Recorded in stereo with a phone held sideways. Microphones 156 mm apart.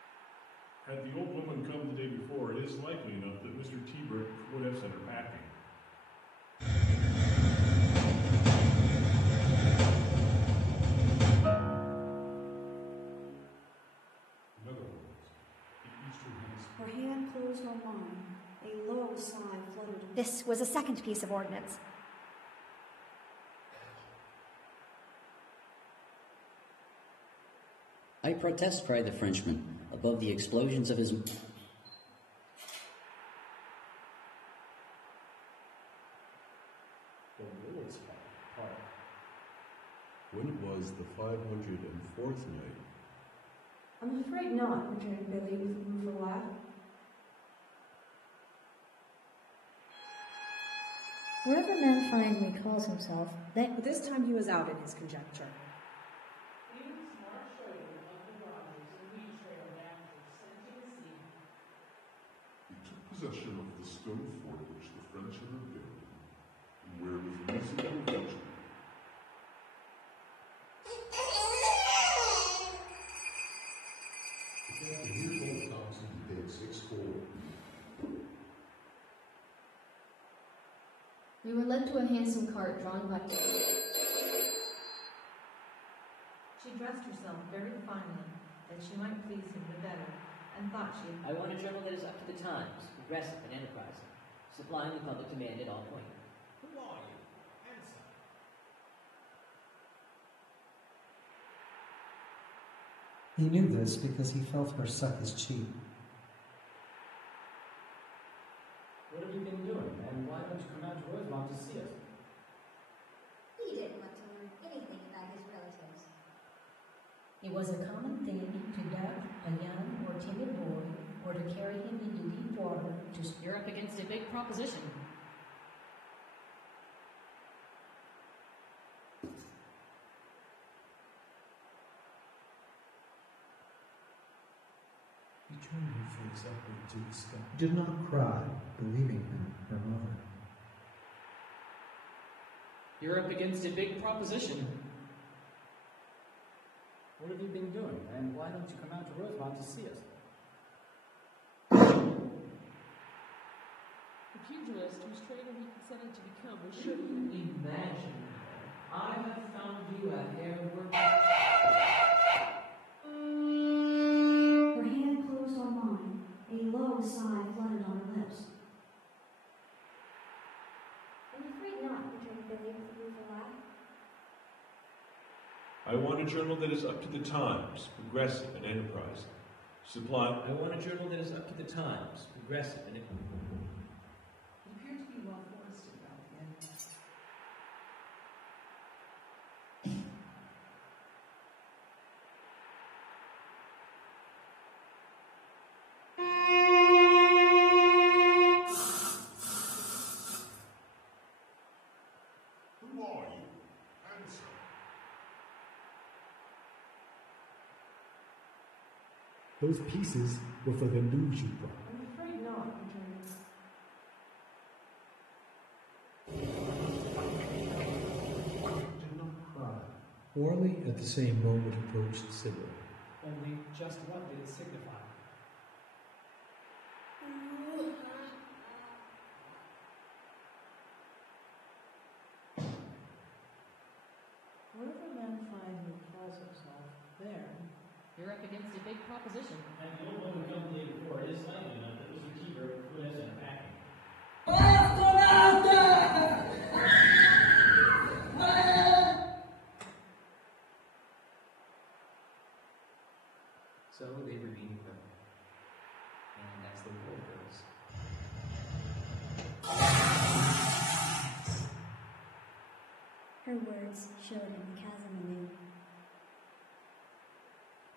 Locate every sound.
0.8 s a man speaking: 25° left (ahead or behind), 1.5 m
6.6 s a hiss: 5° left (ahead or behind), 4 m
11.4 s a guitar: 5° right (ahead or behind), 1.4 m
14.6 s a man speaking: 50° left (ahead or behind), 3 m
16.8 s a woman speaking: 55° right (ahead or behind), 1.6 m
20.2 s a woman speaking: centre (ahead or behind), 0.5 m
23.7 s whispering: 35° left (ahead or behind), 2.5 m
28.2 s a man speaking: 55° left (ahead or behind), 0.5 m
31.3 s a camera shutter: 60° left (ahead or behind), 2.5 m
37.4 s a man speaking: 65° right (ahead or behind), 1.3 m
40.3 s a man speaking: 60° left (ahead or behind), 0.8 m
44.0 s a woman speaking: 30° left (ahead or behind), 3 m
49.9 s a violin: 5° left (ahead or behind), 4 m
51.5 s a woman speaking: 60° left (ahead or behind), 0.6 m
53.8 s a woman speaking: 75° right (ahead or behind), 0.7 m
56.7 s a woman speaking: 35° left (ahead or behind), 4.5 m
62.7 s a man speaking: 5° left (ahead or behind), 3 m
67.5 s knocking: 35° right (ahead or behind), 1.5 m
70.8 s a baby crying: 25° left (ahead or behind), 2.5 m
72.9 s a bell: 65° right (ahead or behind), 0.6 m
74.7 s a man speaking: 80° left, 2 m
77.3 s a drawer: 5° left (ahead or behind), 4 m
81.4 s a woman speaking: 25° left (ahead or behind), 1.1 m
83.3 s a phone ringing: 30° right (ahead or behind), 1.1 m
86.6 s a woman speaking: 5° left (ahead or behind), 4.5 m
91.2 s a man speaking: 55° left (ahead or behind), 2.5 m
96.6 s a man speaking: 45° left (ahead or behind), 1.8 m
103.4 s a man speaking: 40° left (ahead or behind), 0.8 m
109.1 s a man speaking: 5° left (ahead or behind), 4.5 m
113.6 s a woman speaking: 15° right (ahead or behind), 4.5 m
117.4 s a woman speaking: 35° right (ahead or behind), 2.5 m
123.4 s a woman speaking: 50° left (ahead or behind), 1.2 m
129.2 s writing: 10° left (ahead or behind), 1.1 m
135.5 s a man speaking: 80° left, 1.5 m
137.5 s a man speaking: 80° right, 1.7 m
143.0 s a woman speaking: 70° right (ahead or behind), 1.4 m
147.2 s a man speaking: 15° left (ahead or behind), 1.5 m
151.7 s a thud: 25° right (ahead or behind), 0.8 m
154.3 s a woman speaking: 30° left (ahead or behind), 0.9 m
156.8 s a woman speaking: 5° left (ahead or behind), 5 m
160.9 s a scream: 35° right (ahead or behind), 2 m
163.0 s a violin: 5° right (ahead or behind), 5 m
164.7 s a woman speaking: centre (ahead or behind), 2.5 m
171.3 s a woman speaking: 5° left (ahead or behind), 4.5 m
175.9 s a man speaking: 40° left (ahead or behind), 1.2 m
180.4 s a man speaking: 80° right, 1.7 m
183.1 s knocking: 10° left (ahead or behind), 2.5 m
184.7 s a woman speaking: centre (ahead or behind), 3 m
186.6 s a squeak: 60° left (ahead or behind), 1.2 m
189.8 s a snare drum: 50° left (ahead or behind), 0.8 m
196.2 s a violin: 85° left, 0.9 m
198.7 s a splash: 5° right (ahead or behind), 1.9 m
202.8 s a man speaking: 15° right (ahead or behind), 3.5 m
209.6 s a man speaking: 60° right (ahead or behind), 0.6 m
211.8 s a woman speaking: 30° left (ahead or behind), 4.5 m
213.2 s a dropped coin: 20° left (ahead or behind), 3 m
216.3 s boiling: 55° right (ahead or behind), 1.7 m
218.9 s a man speaking: 30° left (ahead or behind), 1.9 m
220.3 s a man speaking: 80° right, 0.9 m
223.2 s a man speaking: 50° left (ahead or behind), 2.5 m
227.2 s laughter: 70° right (ahead or behind), 1.6 m
232.6 s a gunshot: 50° left (ahead or behind), 2 m
234.7 s a woman speaking: 10° left (ahead or behind), 1.7 m
238.2 s a woman speaking: 5° right (ahead or behind), 0.8 m
239.8 s a man speaking: 35° left (ahead or behind), 5 m
244.5 s a scream: 70° left (ahead or behind), 1.8 m
249.8 s chopping: 30° left (ahead or behind), 2.5 m
253.9 s a man speaking: 25° left (ahead or behind), 2 m
257.9 s a hiss: 55° left (ahead or behind), 1.2 m
259.6 s a toilet flushing: 20° right (ahead or behind), 4 m
263.4 s a woman speaking: 60° left (ahead or behind), 1.0 m